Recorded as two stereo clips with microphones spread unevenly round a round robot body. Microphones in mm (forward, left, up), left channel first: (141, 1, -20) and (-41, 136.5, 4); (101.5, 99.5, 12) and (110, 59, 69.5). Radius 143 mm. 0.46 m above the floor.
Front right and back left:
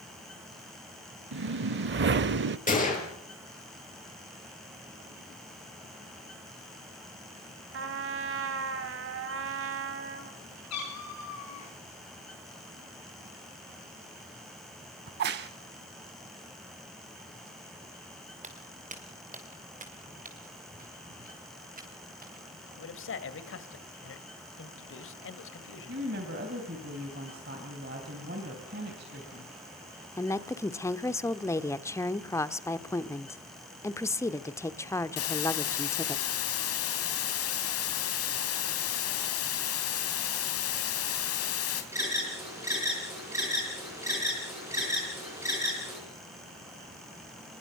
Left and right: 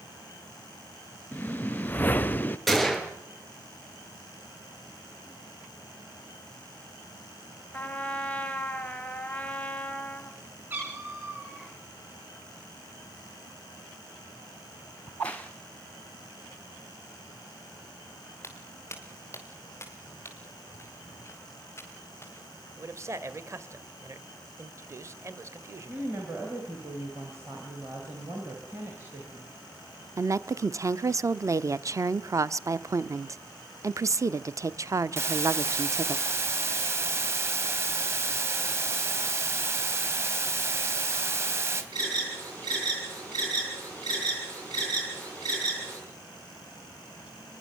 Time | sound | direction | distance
1.3 | a whoosh | 105° left | 0.8 m
2.7 | a gunshot | 15° left | 6 m
7.7 | a trumpet | 120° left | 2.5 m
10.7 | a cat meowing | 50° right | 9 m
15.1 | a crack | 165° right | 0.7 m
18.4 | footsteps | 85° left | 3 m
22.8 | a man speaking | 25° right | 2 m
25.9 | a woman speaking | 160° right | 3 m
30.2 | a woman speaking | 15° left | 0.9 m
35.2 | a hiss | 35° right | 3 m
41.9 | an alarm | 135° right | 7.5 m